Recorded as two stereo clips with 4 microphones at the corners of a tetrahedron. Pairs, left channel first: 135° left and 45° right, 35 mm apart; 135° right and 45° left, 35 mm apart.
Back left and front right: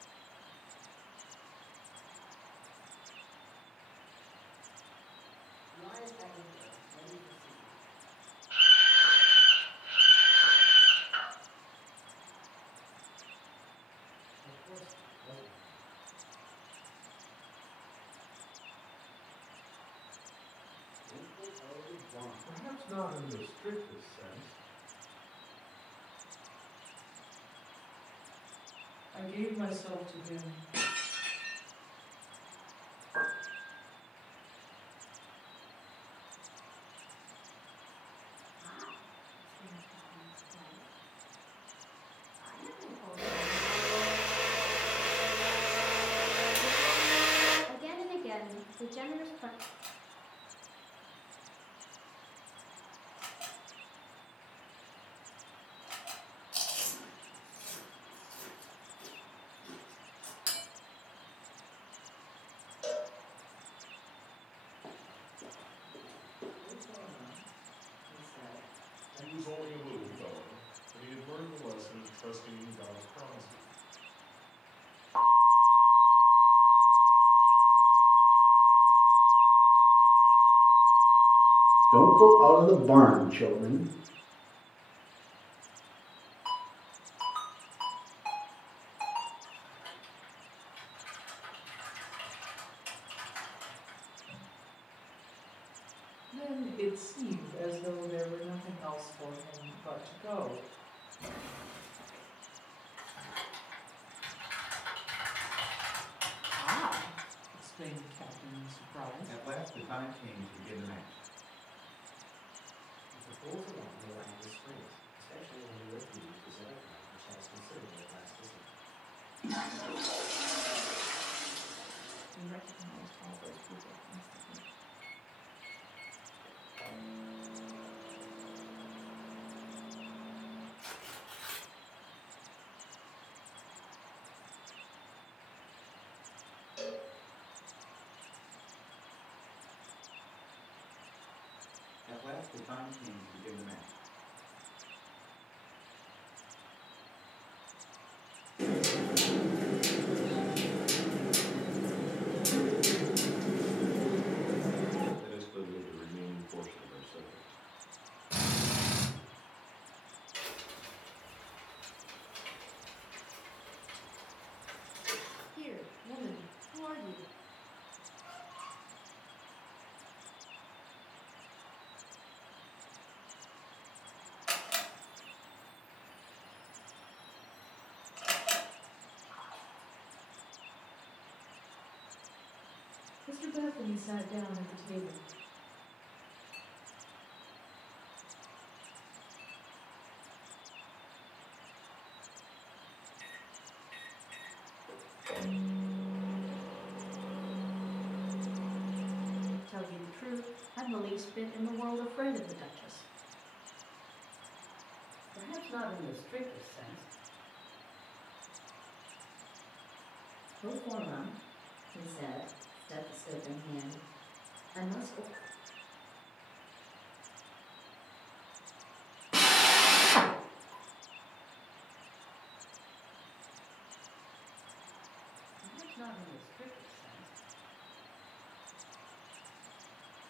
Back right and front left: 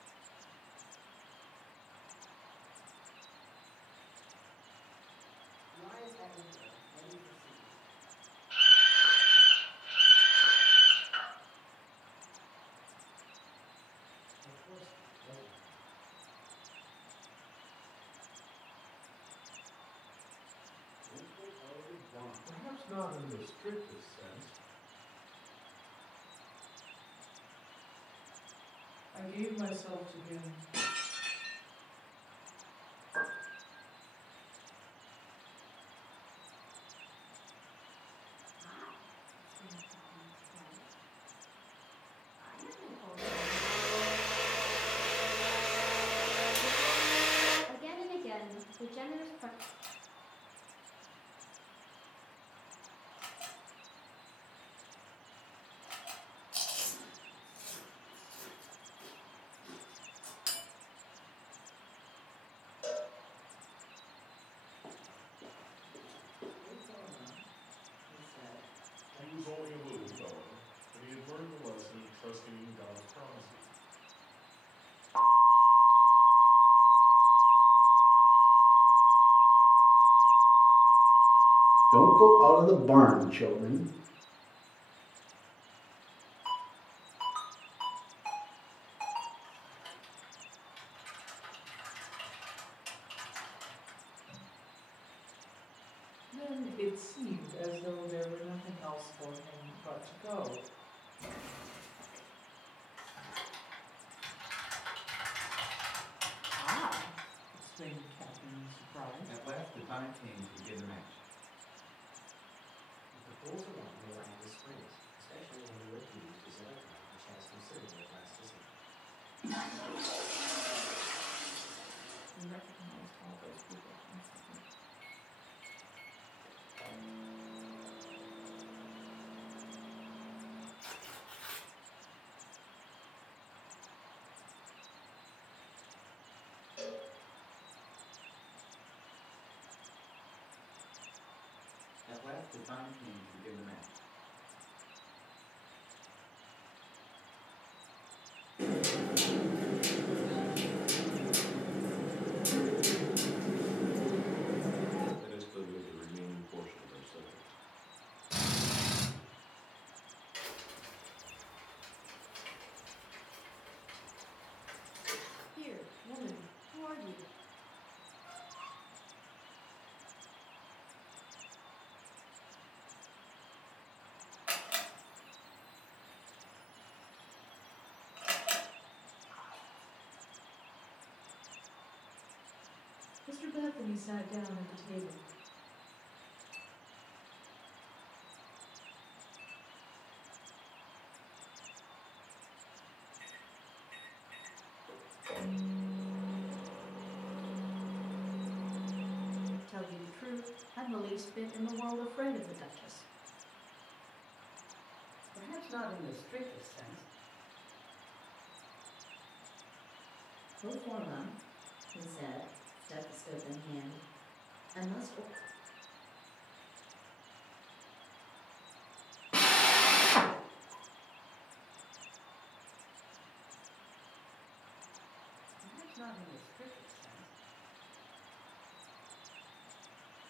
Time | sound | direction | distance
5.7 | a man speaking | 170° left | 0.9 m
8.5 | a scream | 40° right | 1.5 m
14.4 | a man speaking | 5° right | 2.0 m
21.1 | a man speaking | 25° left | 1.4 m
22.4 | a man speaking | 25° right | 1.9 m
29.1 | a woman speaking | 35° left | 1.3 m
30.7 | dishes clattering | 15° right | 1.6 m
33.1 | a piano | 35° right | 1.2 m
38.6 | a woman speaking | straight behind | 1.1 m
43.2 | a blender | 75° right | 0.8 m
47.7 | a woman speaking | 105° right | 0.6 m
49.6 | a camera shutter | 5° left | 1.2 m
56.5 | chewing | straight behind | 0.8 m
60.5 | a bell | 5° right | 1.0 m
62.8 | a cowbell | 150° right | 0.8 m
64.8 | running footsteps | 70° left | 1.1 m
66.6 | a woman speaking | 165° right | 0.8 m
69.2 | a man speaking | 55° left | 1.2 m
75.2 | an alarm | 115° right | 1.0 m
81.9 | a man speaking | 50° right | 0.8 m
86.5 | a ringtone | 5° right | 1.3 m
89.4 | typing on a keyboard | 50° right | 1.6 m
96.3 | a woman speaking | 105° right | 1.0 m
101.2 | an explosion | 40° right | 1.4 m
103.0 | typing on a keyboard | 50° right | 1.2 m
106.6 | a woman speaking | 135° right | 0.6 m
109.3 | a man speaking | 10° right | 1.6 m
113.1 | a man speaking | 20° right | 1.8 m
119.4 | a toilet flushing | 30° left | 1.1 m
122.4 | a woman speaking | 110° right | 0.6 m
125.0 | a microwave | 165° left | 0.5 m
130.8 | tearing paper | 150° right | 0.8 m
136.8 | a cowbell | 35° left | 1.3 m
142.1 | a man speaking | 95° right | 1.2 m
148.6 | knocking | 55° left | 0.8 m
155.2 | a man speaking | 15° right | 0.7 m
158.3 | a drill | 30° right | 1.6 m
160.3 | a crack | straight ahead | 1.4 m
165.6 | a woman speaking | 165° right | 0.6 m
168.2 | a squeak | 175° right | 1.2 m
174.5 | a camera shutter | 60° left | 0.7 m
179.2 | a splash | 95° right | 1.3 m
183.3 | a woman speaking | 55° right | 1.2 m
186.5 | a clink | 15° right | 1.2 m
193.2 | a microwave | 30° left | 0.8 m
199.7 | a woman speaking | 30° right | 0.6 m
205.3 | a man speaking | 65° right | 1.2 m
210.6 | a woman speaking | 155° left | 0.6 m
215.3 | a piano | 25° right | 1.8 m
219.3 | a drill | 130° right | 0.5 m
220.7 | a pop | 90° right | 1.2 m
225.6 | a man speaking | 5° left | 0.6 m